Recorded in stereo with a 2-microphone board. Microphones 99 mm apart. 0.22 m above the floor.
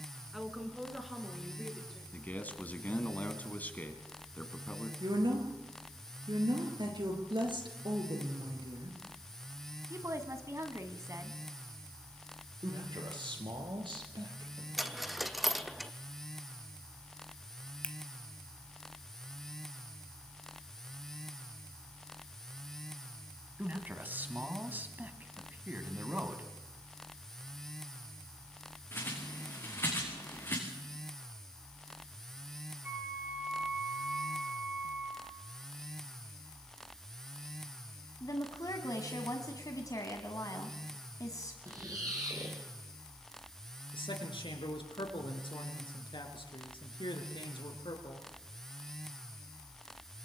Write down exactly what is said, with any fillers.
I will compose a homily and read it to you. The gas was again allowed to escape. Their propeller... You're not... You're not at your blessed Albany, my dear. You boys must be hungry, you said. After a small speck. Soon after, a small speck appeared in the road. The McClure Glacier, once a tributary of the Lyell, is... The second chamber was purple in its ornaments and tapestries, and here the panes were purple.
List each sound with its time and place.
0.3 s a woman speaking: 5° right (ahead or behind), 3 m; by 2.0 s centre (ahead or behind), 5 m
2.1 s a man speaking: 15° left (ahead or behind), 1.8 m
5.0 s a woman speaking: 55° right (ahead or behind), 4.5 m
9.9 s a woman speaking: 30° right (ahead or behind), 1.9 m
12.6 s a man speaking: 55° right (ahead or behind), 5 m
14.8 s a dropped coin: centre (ahead or behind), 1.0 m
17.8 s a finger snap: 15° left (ahead or behind), 1.0 m
23.6 s a man speaking: 20° right (ahead or behind), 2 m
28.9 s a bird: 25° left (ahead or behind), 6.5 m
32.8 s a flute: 15° right (ahead or behind), 4 m
38.2 s a woman speaking: 40° left (ahead or behind), 1.8 m
41.6 s a squeak: 40° right (ahead or behind), 4.5 m
43.9 s a man speaking: 60° left (ahead or behind), 4 m